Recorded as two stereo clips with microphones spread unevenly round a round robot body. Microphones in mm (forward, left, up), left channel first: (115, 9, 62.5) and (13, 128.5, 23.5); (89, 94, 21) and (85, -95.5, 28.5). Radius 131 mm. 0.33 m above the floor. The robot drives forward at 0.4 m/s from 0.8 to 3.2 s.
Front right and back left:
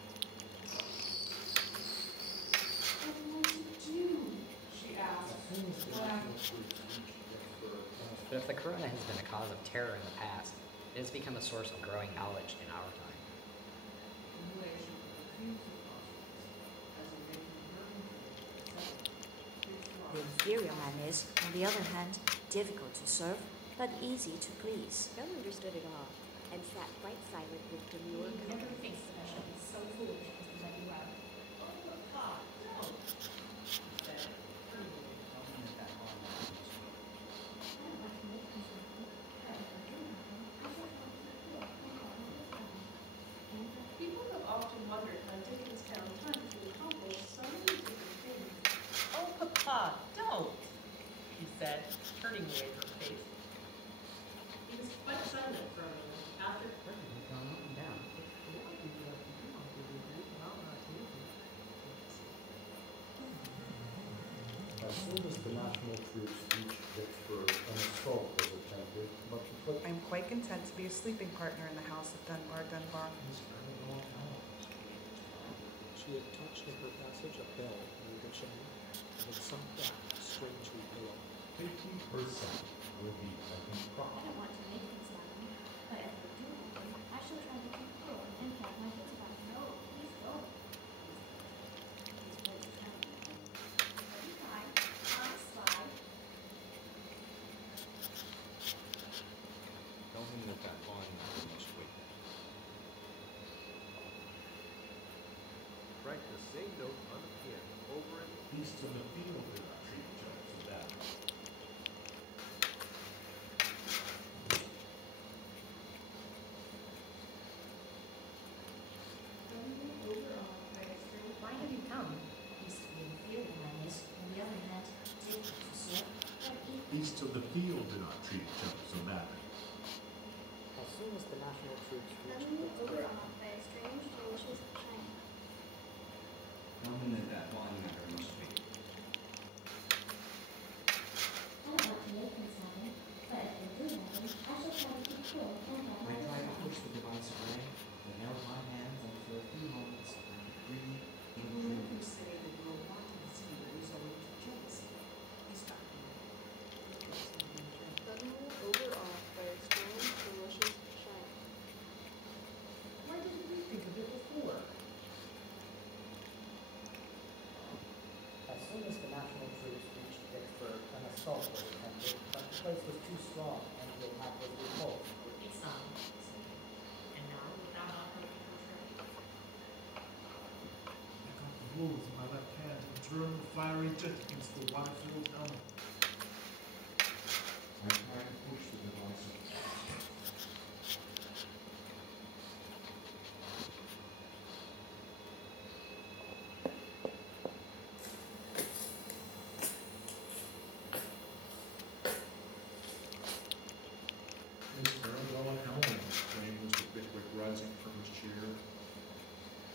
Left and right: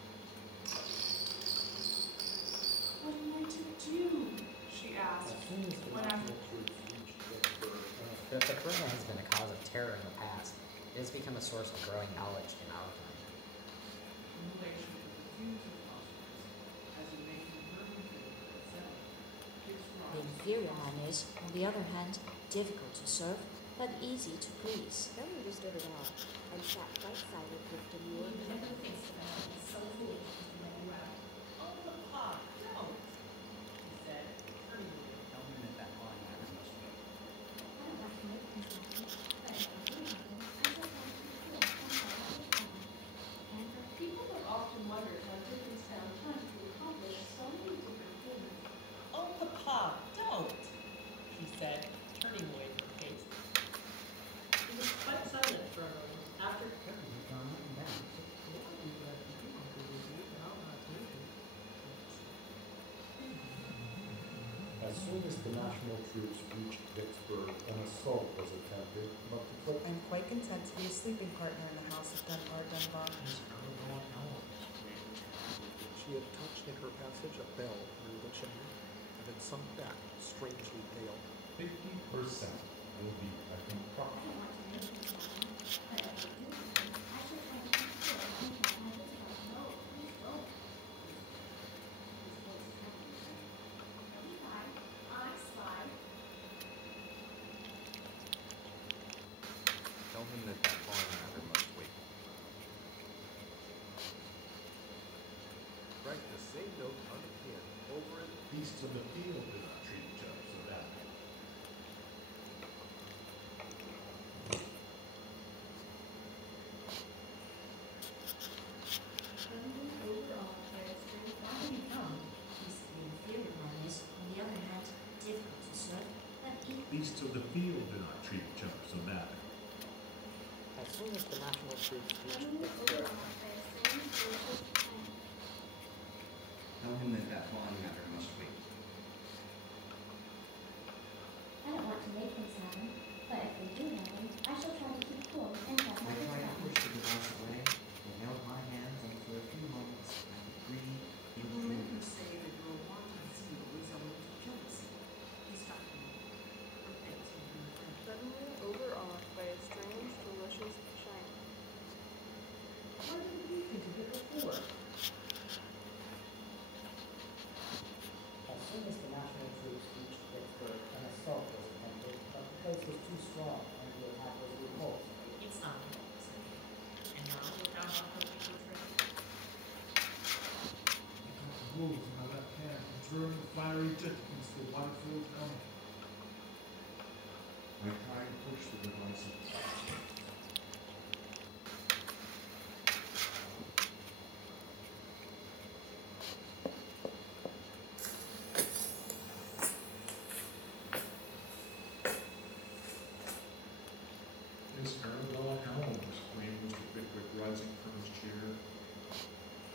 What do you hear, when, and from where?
0.7 s cutlery clinking: 105° right, 2 m; by 2.9 s 125° right, 2.5 m
3.0 s a woman speaking: 105° right, 3.5 m; by 6.2 s 110° right, 3.5 m
5.2 s a man speaking: 30° right, 4 m
8.3 s a man speaking: 55° left, 1.4 m
14.2 s a woman speaking: 70° right, 7.5 m
20.1 s a woman speaking: 110° left, 0.9 m
25.2 s a woman speaking: 65° left, 0.9 m
28.1 s a woman speaking: 90° left, 4.5 m
31.6 s a woman speaking: 85° right, 8 m
35.3 s a man speaking: straight behind, 2 m
37.8 s a woman speaking: 85° right, 5.5 m
44.0 s a woman speaking: 140° left, 3 m
49.1 s a woman speaking: 40° left, 2.5 m
54.7 s a woman speaking: 30° right, 5.5 m
56.8 s a man speaking: 155° right, 1.1 m
58.5 s a man speaking: 20° left, 3 m
63.2 s a piano: 75° left, 3 m
64.8 s a man speaking: 105° right, 1.4 m
69.8 s a woman speaking: 45° left, 1.5 m
73.2 s a man speaking: straight ahead, 3.5 m
76.0 s a man speaking: 20° right, 0.9 m
81.6 s a man speaking: 85° right, 1.5 m
84.2 s a woman speaking: 85° left, 3.5 m
89.4 s a woman speaking: 125° left, 3.5 m
94.1 s a woman speaking: 115° left, 2.5 m
100.1 s a man speaking: 20° right, 0.9 m
106.0 s a man speaking: 150° right, 1.0 m
108.5 s a man speaking: 55° right, 5.5 m
114.3 s scissors: 85° right, 1.2 m
119.5 s a woman speaking: 50° right, 6 m
121.4 s a woman speaking: 55° left, 2 m
122.9 s a woman speaking: 75° right, 4 m
126.9 s a man speaking: 65° left, 3 m
130.8 s a man speaking: straight ahead, 0.9 m
132.3 s a woman speaking: 115° left, 2.5 m
136.8 s a man speaking: 60° right, 3.5 m
141.6 s a woman speaking: 45° right, 3 m
146.0 s a man speaking: 15° left, 3 m
151.4 s a woman speaking: 10° left, 3.5 m
158.1 s a woman speaking: 20° left, 1.1 m
163.0 s a woman speaking: 115° left, 3 m
168.5 s a man speaking: 45° left, 2.5 m
175.4 s a man speaking: 70° right, 4 m
181.2 s a man speaking: 140° left, 3.5 m
187.8 s a man speaking: 60° right, 5 m
189.4 s a splash: 80° right, 7 m
196.3 s knocking: 135° left, 0.6 m
198.0 s footsteps: 100° right, 0.7 m; by 203.4 s 15° left, 3.5 m
204.7 s a man speaking: 70° left, 5 m